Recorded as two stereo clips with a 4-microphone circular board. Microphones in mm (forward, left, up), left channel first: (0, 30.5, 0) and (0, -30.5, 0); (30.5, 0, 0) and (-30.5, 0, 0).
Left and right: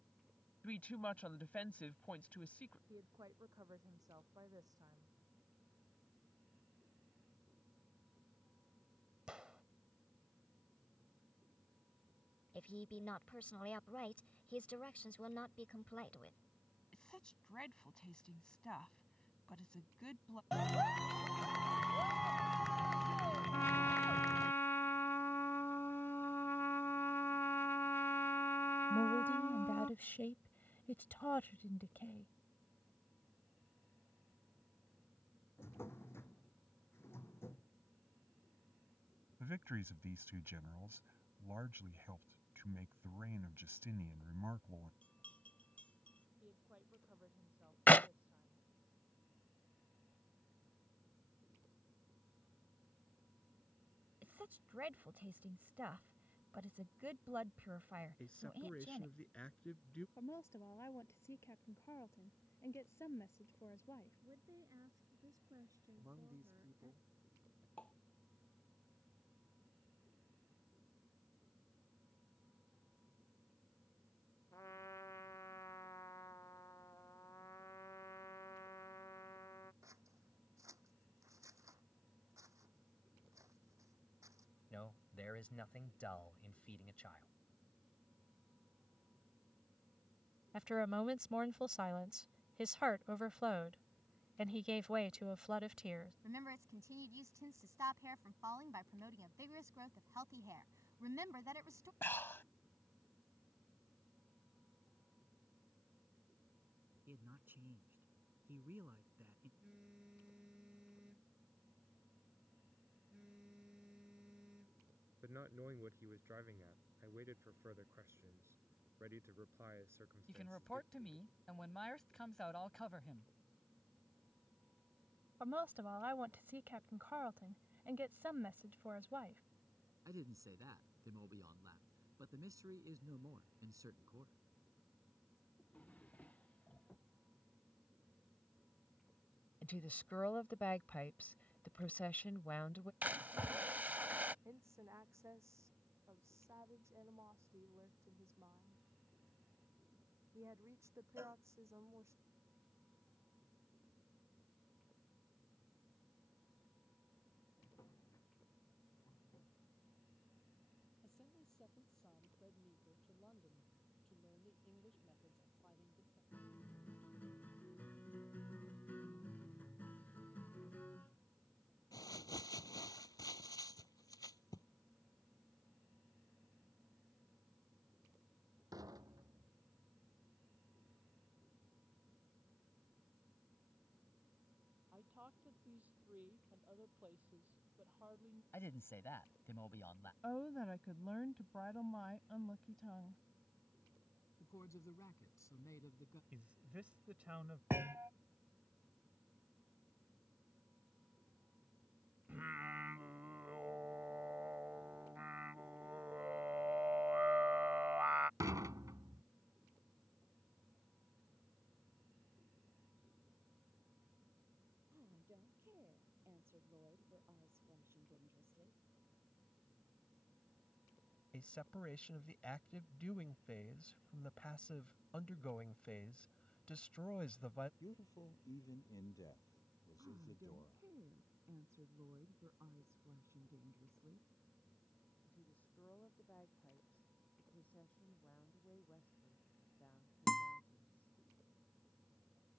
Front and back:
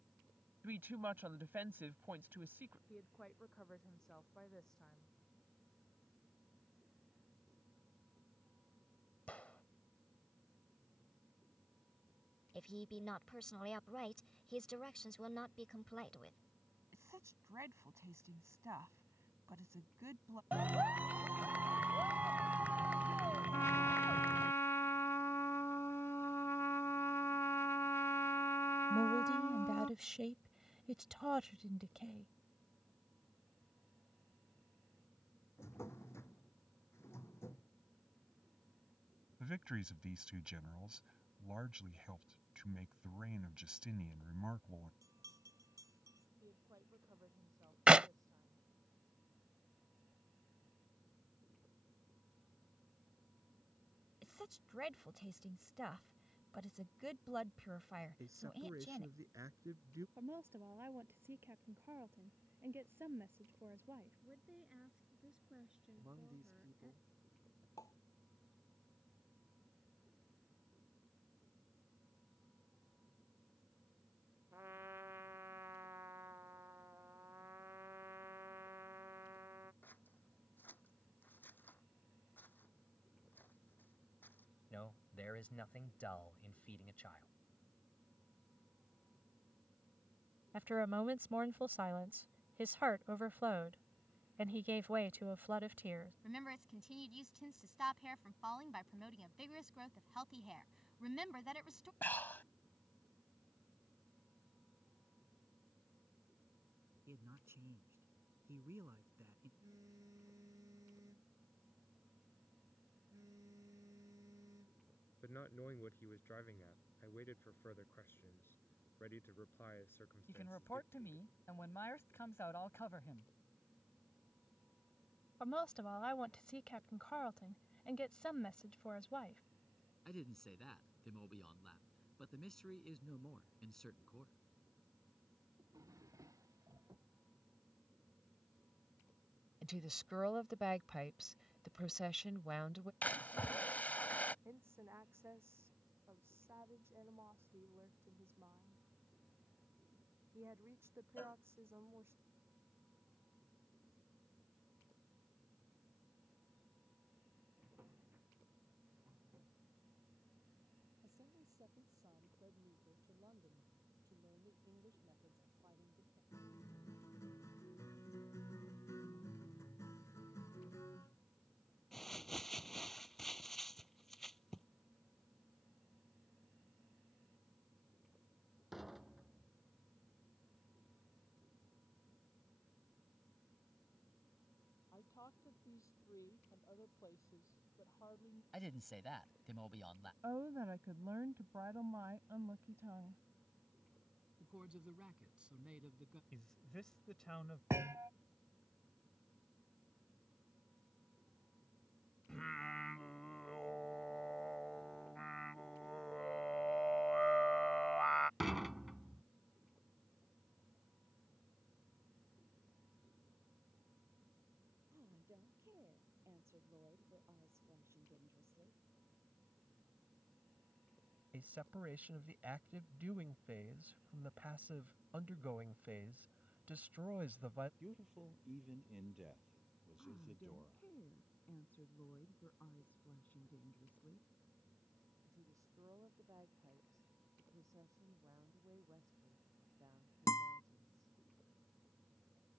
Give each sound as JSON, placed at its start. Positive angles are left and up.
{"t": 0.6, "sound": "a woman speaking", "azimuth_deg": 145}
{"t": 2.9, "sound": "a woman speaking", "azimuth_deg": -80}
{"t": 9.3, "sound": "a gunshot", "azimuth_deg": -35}
{"t": 12.5, "sound": "a woman speaking", "azimuth_deg": 65}
{"t": 16.9, "sound": "a woman speaking", "azimuth_deg": 165}
{"t": 20.5, "sound": "a clap", "azimuth_deg": -175}
{"t": 23.5, "sound": "a trumpet", "azimuth_deg": 40}
{"t": 28.9, "sound": "a woman speaking", "azimuth_deg": 105}
{"t": 35.6, "sound": "a drawer", "azimuth_deg": 40}
{"t": 39.4, "sound": "a man speaking", "azimuth_deg": -110}
{"t": 45.0, "sound": "a bell", "azimuth_deg": 155}
{"t": 46.4, "sound": "a woman speaking", "azimuth_deg": -160}
{"t": 47.9, "sound": "a clap", "azimuth_deg": 120}
{"t": 54.2, "sound": "a woman speaking", "azimuth_deg": -100}
{"t": 58.2, "sound": "a man speaking", "azimuth_deg": 160}
{"t": 60.2, "sound": "a woman speaking", "azimuth_deg": 130}
{"t": 64.2, "sound": "a woman speaking", "azimuth_deg": -105}
{"t": 66.0, "sound": "a man speaking", "azimuth_deg": -140}
{"t": 67.8, "sound": "a pop", "azimuth_deg": 20}
{"t": 74.5, "sound": "a trumpet", "azimuth_deg": 130}
{"t": 79.8, "sound": "scissors", "azimuth_deg": -60}
{"t": 84.7, "sound": "a man speaking", "azimuth_deg": 40}
{"t": 90.5, "sound": "a woman speaking", "azimuth_deg": -160}
{"t": 96.2, "sound": "a woman speaking", "azimuth_deg": -100}
{"t": 102.0, "sound": "breathing", "azimuth_deg": 50}
{"t": 107.1, "sound": "a man speaking", "azimuth_deg": -140}
{"t": 109.6, "sound": "a phone buzzing", "azimuth_deg": -165}
{"t": 115.2, "sound": "a man speaking", "azimuth_deg": -50}
{"t": 120.3, "sound": "a man speaking", "azimuth_deg": 10}
{"t": 125.4, "sound": "a woman speaking", "azimuth_deg": -65}
{"t": 130.1, "sound": "a man speaking", "azimuth_deg": -80}
{"t": 135.6, "sound": "a drawer", "azimuth_deg": 155}
{"t": 139.6, "sound": "a woman speaking", "azimuth_deg": 105}
{"t": 143.0, "sound": "a splash", "azimuth_deg": -45}
{"t": 144.4, "sound": "a woman speaking", "azimuth_deg": -130}
{"t": 151.2, "sound": "a cowbell", "azimuth_deg": -50}
{"t": 157.6, "sound": "a drawer", "azimuth_deg": 120}
{"t": 161.0, "sound": "a woman speaking", "azimuth_deg": 170}
{"t": 166.3, "sound": "a guitar", "azimuth_deg": 30}
{"t": 171.9, "sound": "crumpling", "azimuth_deg": 85}
{"t": 178.7, "sound": "dishes clattering", "azimuth_deg": -95}
{"t": 184.9, "sound": "a woman speaking", "azimuth_deg": -25}
{"t": 188.5, "sound": "a man speaking", "azimuth_deg": 90}
{"t": 190.2, "sound": "a woman speaking", "azimuth_deg": 175}
{"t": 194.4, "sound": "a man speaking", "azimuth_deg": 110}
{"t": 196.3, "sound": "a man speaking", "azimuth_deg": -65}
{"t": 197.7, "sound": "a thud", "azimuth_deg": -140}
{"t": 202.3, "sound": "singing", "azimuth_deg": -70}
{"t": 208.4, "sound": "dishes clattering", "azimuth_deg": -95}
{"t": 214.9, "sound": "a woman speaking", "azimuth_deg": -140}
{"t": 221.3, "sound": "a man speaking", "azimuth_deg": 145}
{"t": 227.8, "sound": "a man speaking", "azimuth_deg": 100}
{"t": 230.0, "sound": "a woman speaking", "azimuth_deg": -55}
{"t": 235.2, "sound": "a woman speaking", "azimuth_deg": 155}
{"t": 240.3, "sound": "a guitar", "azimuth_deg": 5}